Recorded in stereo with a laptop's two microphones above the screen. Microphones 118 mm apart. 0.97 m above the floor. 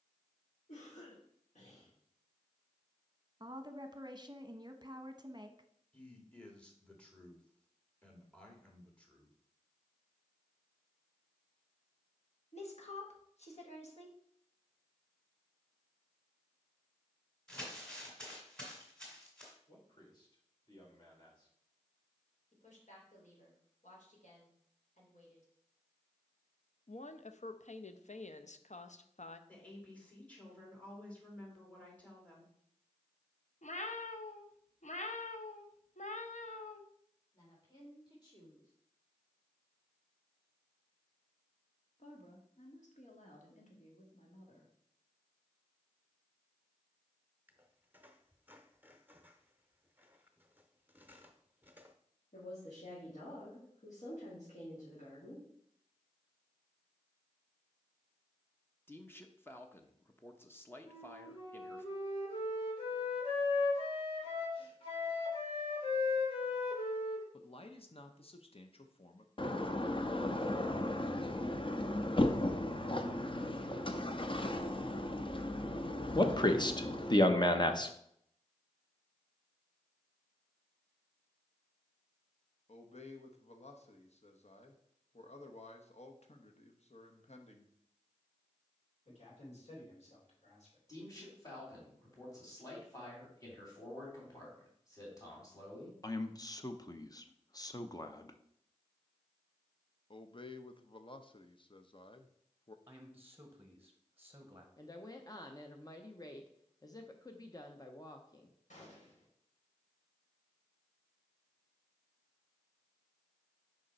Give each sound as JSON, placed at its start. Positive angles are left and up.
{"t": 0.7, "sound": "a cough", "side_deg": 70, "distance_m": 2.0}
{"t": 3.4, "sound": "a woman speaking", "side_deg": -35, "distance_m": 0.9}
{"t": 5.9, "sound": "a man speaking", "side_deg": 10, "distance_m": 2.0}
{"t": 12.5, "sound": "a woman speaking", "side_deg": 60, "distance_m": 1.6}
{"t": 17.5, "sound": "crumpling", "side_deg": 5, "distance_m": 2.5}
{"t": 19.7, "sound": "a man speaking", "side_deg": 40, "distance_m": 4.0}
{"t": 22.5, "sound": "a woman speaking", "side_deg": 80, "distance_m": 3.0}
{"t": 26.9, "sound": "a woman speaking", "side_deg": 70, "distance_m": 0.6}
{"t": 29.5, "sound": "a woman speaking", "side_deg": 10, "distance_m": 3.5}
{"t": 33.6, "sound": "a cat meowing", "side_deg": 75, "distance_m": 0.8}
{"t": 37.3, "sound": "a woman speaking", "side_deg": 35, "distance_m": 2.5}
{"t": 42.0, "sound": "a woman speaking", "side_deg": 80, "distance_m": 1.7}
{"t": 47.5, "sound": "a squeak", "side_deg": -15, "distance_m": 0.7}
{"t": 52.3, "sound": "a woman speaking", "side_deg": 75, "distance_m": 2.5}
{"t": 58.9, "sound": "a man speaking", "side_deg": 20, "distance_m": 0.9}
{"t": 60.9, "sound": "a flute", "side_deg": 45, "distance_m": 2.5}
{"t": 67.3, "sound": "a man speaking", "side_deg": 50, "distance_m": 0.7}
{"t": 69.4, "sound": "a door slam", "side_deg": 45, "distance_m": 0.7}
{"t": 76.2, "sound": "a man speaking", "side_deg": 35, "distance_m": 0.9}
{"t": 82.7, "sound": "a man speaking", "side_deg": 65, "distance_m": 1.1}
{"t": 89.0, "sound": "a man speaking", "side_deg": 65, "distance_m": 4.0}
{"t": 90.9, "sound": "a man speaking", "side_deg": 30, "distance_m": 2.5}
{"t": 96.0, "sound": "a man speaking", "side_deg": 30, "distance_m": 0.7}
{"t": 100.1, "sound": "a man speaking", "side_deg": 45, "distance_m": 0.7}
{"t": 102.9, "sound": "a man speaking", "side_deg": -20, "distance_m": 0.9}
{"t": 104.8, "sound": "a woman speaking", "side_deg": 30, "distance_m": 0.6}
{"t": 108.7, "sound": "a gunshot", "side_deg": 85, "distance_m": 3.0}